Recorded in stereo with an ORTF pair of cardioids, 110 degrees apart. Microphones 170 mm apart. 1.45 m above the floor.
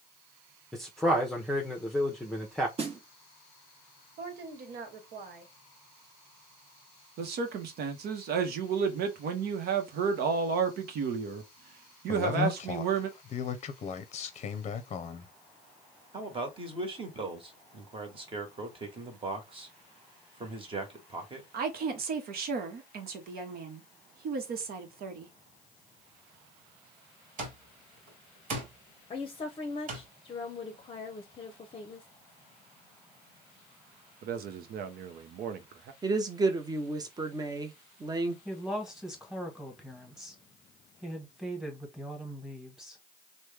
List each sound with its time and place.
0.7 s a man speaking: straight ahead, 0.7 m
2.8 s a snare drum: 35° right, 1.0 m
4.2 s a woman speaking: 70° right, 1.3 m
7.2 s a man speaking: 70° right, 0.9 m
12.1 s a man speaking: 40° left, 0.6 m
16.1 s a man speaking: 30° right, 1.3 m
21.5 s a woman speaking: 65° right, 1.0 m
27.4 s an alarm clock: 55° right, 1.6 m
29.1 s a woman speaking: 35° left, 0.7 m
34.2 s a man speaking: 70° right, 0.6 m
36.0 s a woman speaking: 25° right, 0.7 m
38.5 s a woman speaking: 5° right, 1.4 m